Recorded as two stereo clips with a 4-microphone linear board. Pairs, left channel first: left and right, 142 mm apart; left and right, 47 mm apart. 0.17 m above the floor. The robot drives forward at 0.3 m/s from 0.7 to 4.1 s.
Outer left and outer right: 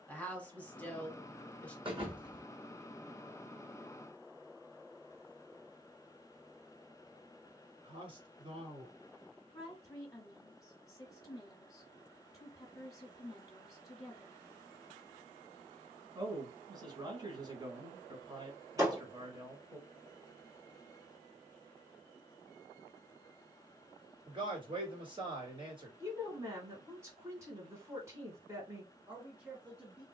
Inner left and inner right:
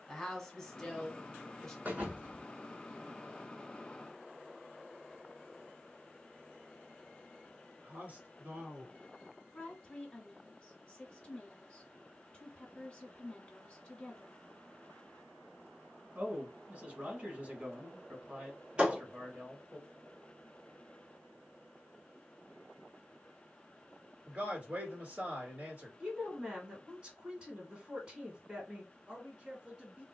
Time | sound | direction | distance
0.1 | a woman speaking | 10° left (ahead or behind) | 1.2 m
1.9 | a thud | 35° right (ahead or behind) | 1.3 m
7.8 | a man speaking | 30° right (ahead or behind) | 2.5 m
9.5 | a woman speaking | 25° left (ahead or behind) | 1.6 m
16.1 | a man speaking | 30° right (ahead or behind) | 1.6 m
18.8 | a thud | 20° right (ahead or behind) | 1.9 m
24.3 | a man speaking | 35° right (ahead or behind) | 1.9 m
26.0 | a woman speaking | 20° right (ahead or behind) | 1.7 m
29.1 | a man speaking | 15° right (ahead or behind) | 2.5 m